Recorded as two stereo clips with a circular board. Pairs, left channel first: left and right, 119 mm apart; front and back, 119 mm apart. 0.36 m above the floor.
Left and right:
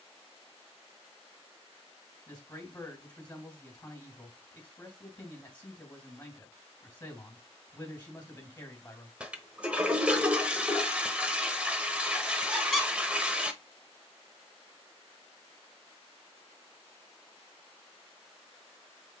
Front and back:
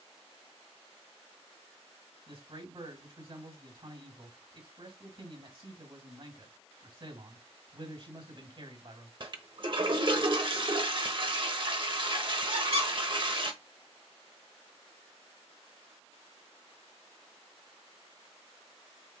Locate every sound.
2.3 s a man speaking: 160° left, 2.5 m
9.2 s a toilet flushing: 165° right, 1.0 m
12.5 s a squeak: straight behind, 1.7 m